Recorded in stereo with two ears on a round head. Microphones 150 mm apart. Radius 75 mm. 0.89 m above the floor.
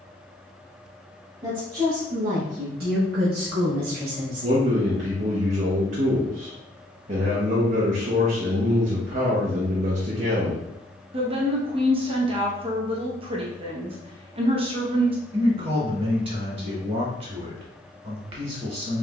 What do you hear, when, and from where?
1.4 s a woman speaking: 30° right (ahead or behind), 1.5 m; by 4.5 s 45° right (ahead or behind), 1.4 m
4.4 s a man speaking: 45° right (ahead or behind), 1.0 m
11.1 s a woman speaking: 35° right (ahead or behind), 0.8 m
15.3 s a man speaking: 35° right (ahead or behind), 1.5 m